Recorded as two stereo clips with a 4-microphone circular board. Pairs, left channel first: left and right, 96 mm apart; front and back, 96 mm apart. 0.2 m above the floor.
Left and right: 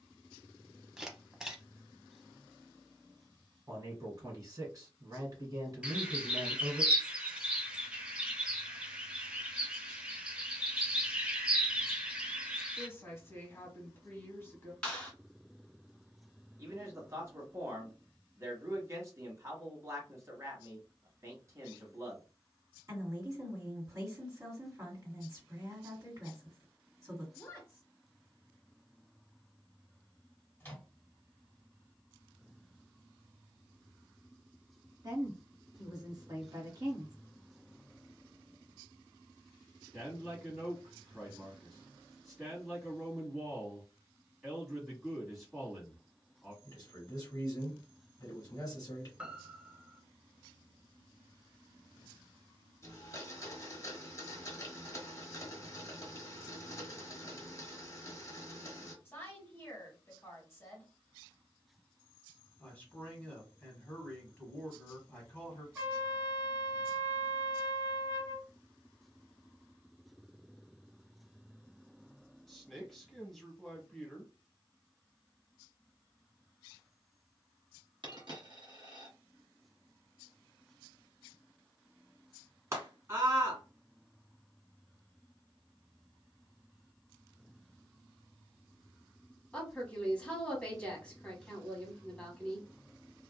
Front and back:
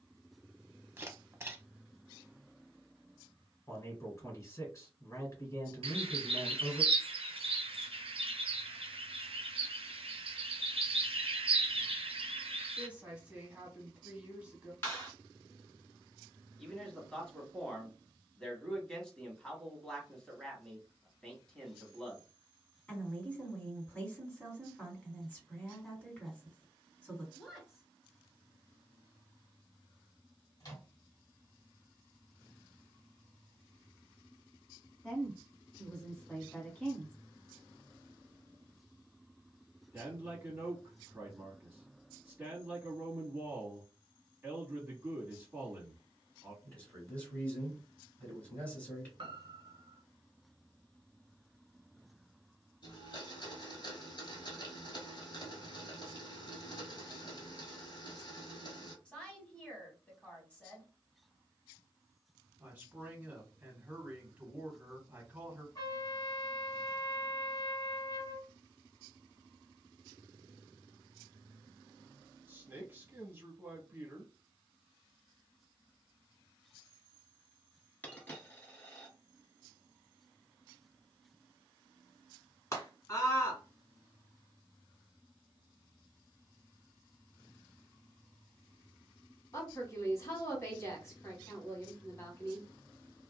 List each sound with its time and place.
1.0 s a camera shutter: 165° right, 0.6 m
3.7 s a man speaking: 50° right, 1.7 m
5.8 s a bird: 170° right, 0.6 m
12.8 s a woman speaking: 115° left, 1.2 m
14.8 s a clap: 25° left, 1.5 m
16.6 s a man speaking: 80° right, 1.2 m
22.9 s a woman speaking: 65° right, 2.0 m
27.4 s a woman speaking: 100° left, 1.5 m
30.6 s a microwave: 30° left, 1.4 m
35.0 s a woman speaking: 75° right, 1.6 m
39.9 s a man speaking: 175° right, 1.6 m
46.6 s a man speaking: 65° left, 1.4 m
49.2 s a piano: 165° right, 0.6 m
52.8 s a blender: 35° left, 1.2 m
59.0 s a woman speaking: 60° left, 1.5 m
62.6 s a man speaking: 140° left, 1.3 m
65.8 s a trumpet: 15° right, 1.2 m
72.5 s a man speaking: 175° left, 1.1 m
78.0 s a dropped coin: 70° right, 1.4 m
82.7 s a scream: 45° right, 1.9 m
89.5 s a woman speaking: 20° left, 1.3 m